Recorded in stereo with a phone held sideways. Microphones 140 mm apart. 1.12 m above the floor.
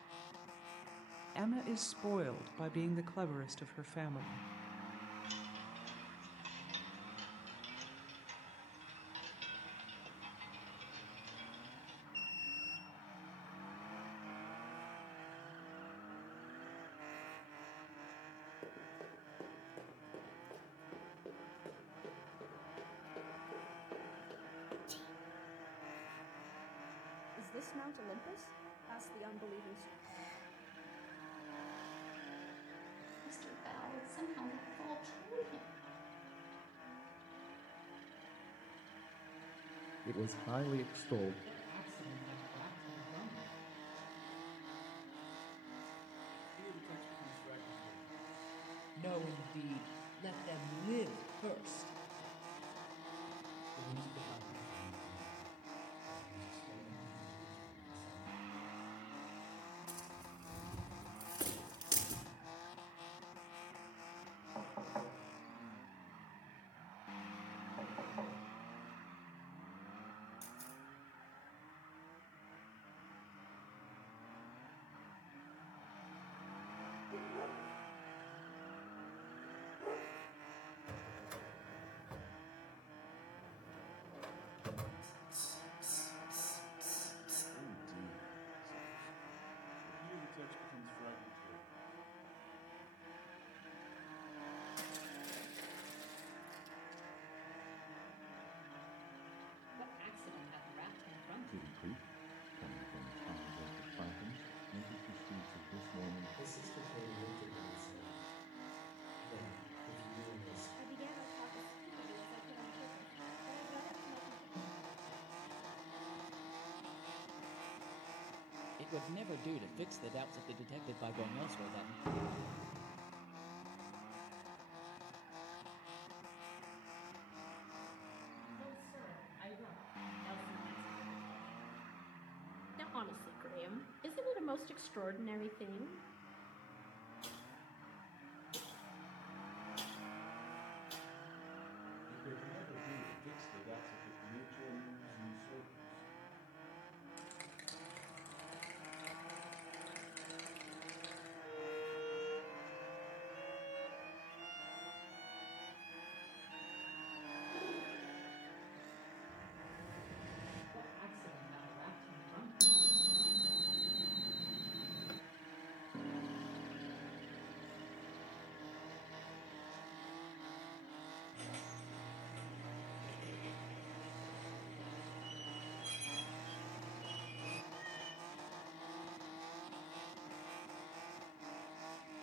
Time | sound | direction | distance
1.4 | a woman speaking | centre (ahead or behind) | 0.8 m
5.2 | a chime | 60° right (ahead or behind) | 1.8 m
12.1 | an alarm | 40° right (ahead or behind) | 4.5 m
18.6 | running footsteps | 25° left (ahead or behind) | 4 m
24.9 | whispering | 45° right (ahead or behind) | 1.1 m
27.4 | a woman speaking | 20° right (ahead or behind) | 1.0 m
30.0 | a squeak | 25° left (ahead or behind) | 4.5 m
33.2 | a woman speaking | centre (ahead or behind) | 7 m
40.0 | a man speaking | 15° left (ahead or behind) | 0.7 m
41.5 | a man speaking | 60° right (ahead or behind) | 7.5 m
46.6 | a man speaking | 65° left (ahead or behind) | 3 m
49.0 | a woman speaking | 75° left (ahead or behind) | 1.5 m
53.8 | a man speaking | 35° right (ahead or behind) | 7 m
59.9 | tearing paper | 30° right (ahead or behind) | 7 m
64.5 | knocking | 20° right (ahead or behind) | 4.5 m
70.4 | a camera shutter | 55° left (ahead or behind) | 3.5 m
77.1 | a dog barking | 20° left (ahead or behind) | 9 m
80.9 | a drawer | 5° right (ahead or behind) | 0.9 m
85.0 | a hiss | 40° left (ahead or behind) | 3.5 m
87.5 | a man speaking | 30° left (ahead or behind) | 2.0 m
90.0 | a man speaking | 85° right | 2 m
94.8 | crushing | 30° right (ahead or behind) | 5.5 m
99.8 | a man speaking | 75° right (ahead or behind) | 3.5 m
101.5 | a man speaking | 55° right (ahead or behind) | 1.0 m
106.4 | a man speaking | 55° left (ahead or behind) | 6 m
110.8 | a woman speaking | 65° right (ahead or behind) | 2 m
114.5 | a snare drum | 45° left (ahead or behind) | 8 m
118.8 | a man speaking | 55° right (ahead or behind) | 0.8 m
122.0 | a door slam | 5° right (ahead or behind) | 2.5 m
128.6 | a woman speaking | 15° left (ahead or behind) | 9.5 m
132.8 | a woman speaking | 10° left (ahead or behind) | 1.6 m
137.2 | a pop | 50° left (ahead or behind) | 8.5 m
142.1 | a man speaking | 75° right (ahead or behind) | 5 m
144.2 | a man speaking | 50° left (ahead or behind) | 9 m
147.2 | a finger snap | 15° left (ahead or behind) | 3.5 m
151.4 | a violin | 65° left (ahead or behind) | 3 m
157.5 | breathing | 65° left (ahead or behind) | 6 m
159.3 | an explosion | 70° right (ahead or behind) | 3 m
160.7 | a man speaking | 40° right (ahead or behind) | 4 m
162.6 | a chime | 30° left (ahead or behind) | 0.6 m
165.9 | a piano | 10° left (ahead or behind) | 1.0 m
171.3 | a squeak | 60° right (ahead or behind) | 0.8 m
177.7 | a cat meowing | 10° left (ahead or behind) | 1.8 m